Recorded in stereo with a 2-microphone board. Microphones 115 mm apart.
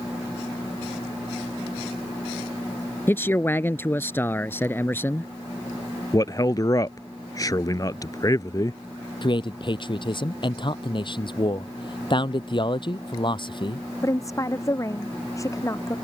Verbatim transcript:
"Hitch your wagon to a star," said Emerson. What held her up? Surely not depravity. Created patriotism and taught the nation's war. Founded theology, philosophy. But in spite of the rain, she could not look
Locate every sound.
3.1 s a man speaking: 20° left (ahead or behind)
6.1 s a man speaking: 30° left (ahead or behind)
9.2 s a man speaking: 45° left (ahead or behind)
14.0 s a woman speaking: 25° left (ahead or behind)